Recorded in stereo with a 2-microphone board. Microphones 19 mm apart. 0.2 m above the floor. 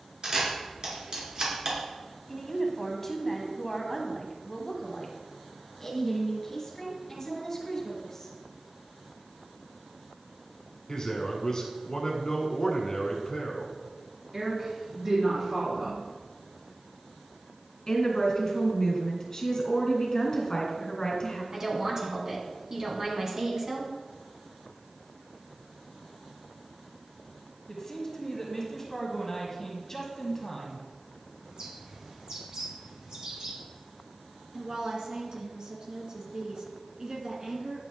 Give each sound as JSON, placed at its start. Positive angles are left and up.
{"t": 0.2, "sound": "a camera shutter", "side_deg": -40, "distance_m": 3.0}
{"t": 2.3, "sound": "a woman speaking", "side_deg": 15, "distance_m": 1.2}
{"t": 5.8, "sound": "a woman speaking", "side_deg": 15, "distance_m": 2.5}
{"t": 10.9, "sound": "a man speaking", "side_deg": 35, "distance_m": 1.7}
{"t": 14.3, "sound": "a woman speaking", "side_deg": -35, "distance_m": 2.5}
{"t": 17.9, "sound": "a woman speaking", "side_deg": 30, "distance_m": 2.0}
{"t": 21.5, "sound": "a woman speaking", "side_deg": -30, "distance_m": 2.0}
{"t": 27.7, "sound": "a man speaking", "side_deg": 25, "distance_m": 1.6}
{"t": 31.5, "sound": "a bird", "side_deg": -45, "distance_m": 2.0}
{"t": 34.5, "sound": "a woman speaking", "side_deg": -40, "distance_m": 2.0}